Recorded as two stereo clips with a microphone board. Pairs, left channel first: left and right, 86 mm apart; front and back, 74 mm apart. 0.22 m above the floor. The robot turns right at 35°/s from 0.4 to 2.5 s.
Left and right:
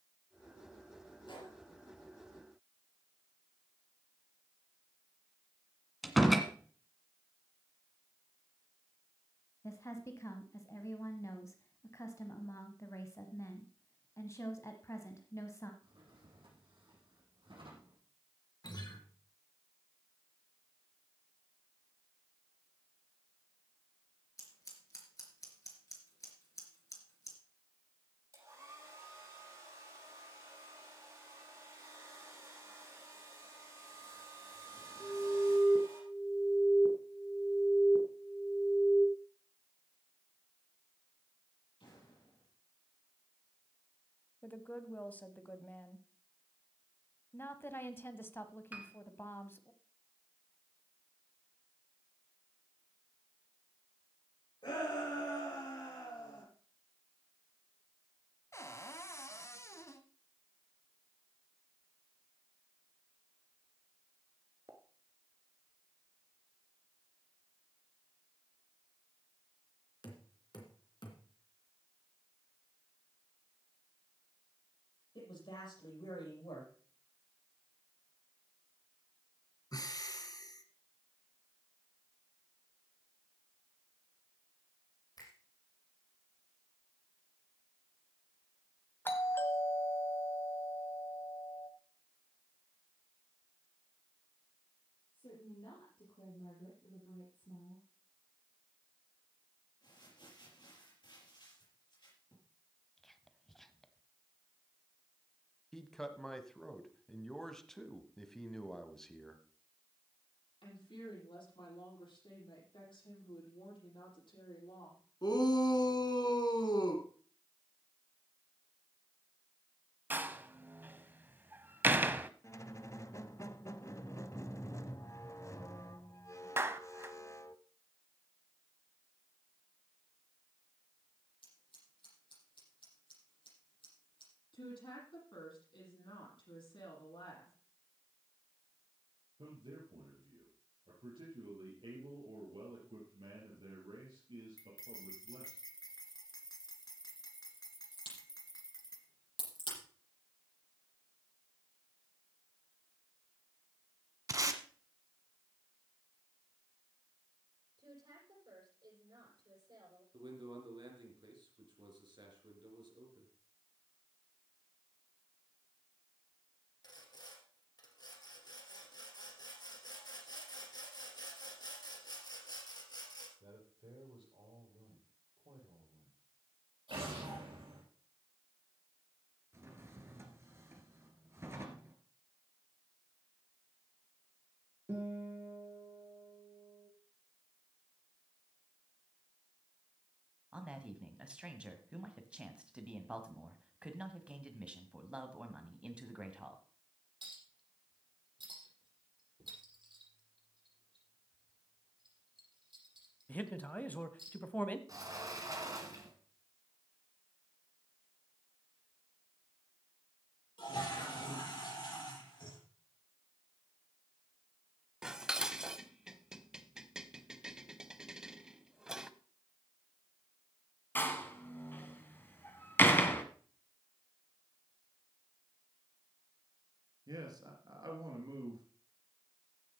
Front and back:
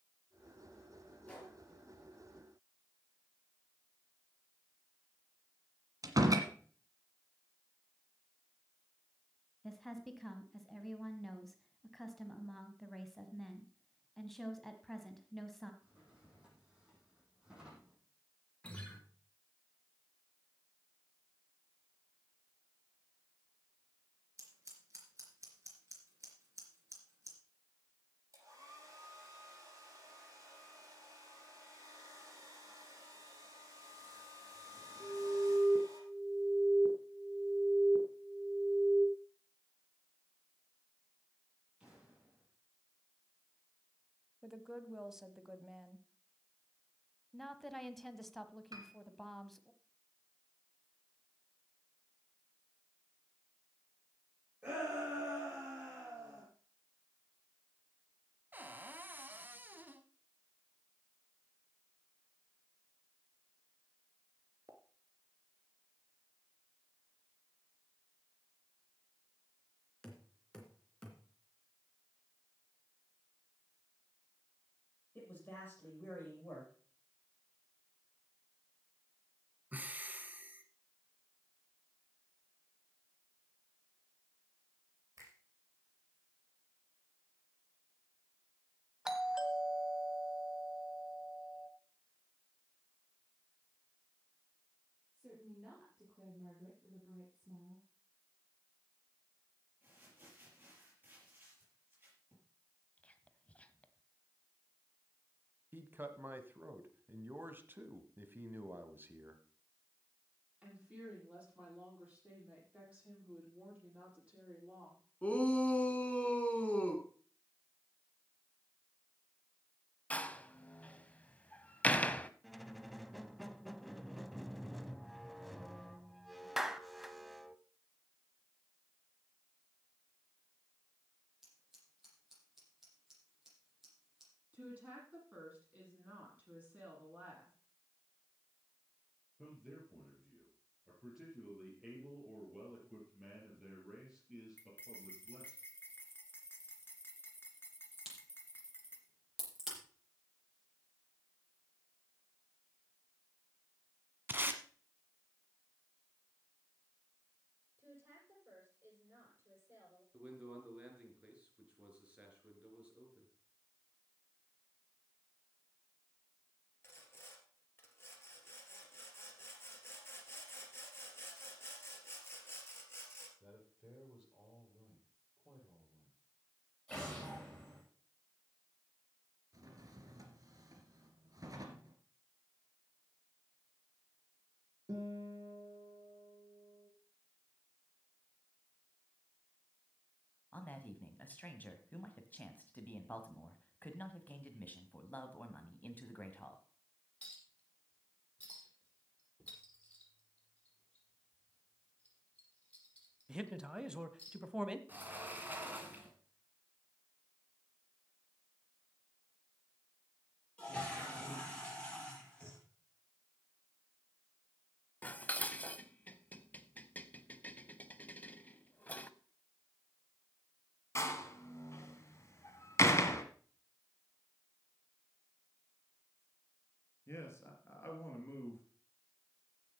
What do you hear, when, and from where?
1.3 s a gunshot: 70° left, 4.5 m; by 1.6 s 80° left, 4.5 m
6.0 s a door slam: straight behind, 1.7 m
9.6 s a woman speaking: 85° left, 1.2 m
15.8 s a drawer: 105° right, 4.5 m
18.6 s a guitar: 70° left, 2.5 m
24.4 s scissors: 135° left, 4 m
28.3 s a hair dryer: 135° right, 4.5 m
35.0 s an alarm: 130° left, 1.6 m
41.8 s an explosion: 100° left, 8 m
44.4 s a woman speaking: 110° left, 1.0 m
47.3 s a woman speaking: 85° left, 1.0 m
48.7 s a piano: 160° right, 1.9 m
54.6 s a shout: 105° left, 5 m
58.5 s a cupboard door: 130° left, 1.0 m
64.7 s a pop: 140° right, 1.2 m
70.0 s knocking: 75° left, 2.5 m
75.2 s a man speaking: 70° left, 7 m
79.7 s breathing: 120° left, 1.1 m
85.2 s a finger snap: 130° left, 5 m
89.0 s a doorbell: 110° left, 1.7 m
95.1 s a woman speaking: 105° left, 3.5 m
99.8 s crumpling: 115° left, 6 m
103.0 s whispering: 10° left, 1.0 m
105.7 s a man speaking: 170° left, 1.2 m
110.6 s a woman speaking: 105° left, 8.5 m
115.2 s a shout: 70° left, 1.9 m
120.1 s a door slam: 50° right, 0.7 m
122.4 s a squeak: 90° left, 0.6 m
126.6 s a clap: 100° right, 0.8 m
131.4 s scissors: 95° left, 7.5 m
134.5 s a woman speaking: 110° left, 9 m
139.4 s a man speaking: 95° right, 4 m
144.6 s cutlery clinking: 55° left, 1.9 m
148.0 s a crack: 95° left, 8 m
154.3 s tape being pulled: 125° right, 1.3 m
157.8 s a woman speaking: 120° right, 7.5 m
160.1 s a man speaking: 110° right, 4 m
166.8 s sawing: 55° left, 2.5 m
173.4 s a man speaking: 100° right, 6.5 m
176.9 s an explosion: 85° right, 6.5 m
179.5 s a drawer: 145° right, 2 m
184.9 s a guitar: 145° right, 4 m
190.5 s a man speaking: 30° right, 1.4 m
197.2 s a clink: 75° right, 5.5 m
203.3 s a man speaking: 120° left, 1.0 m
204.9 s a sliding door: 125° right, 2 m
210.6 s a toilet flushing: 75° left, 6 m
215.0 s dishes clattering: 20° right, 0.6 m
220.9 s a door slam: 30° left, 1.3 m
227.1 s a man speaking: 55° right, 3 m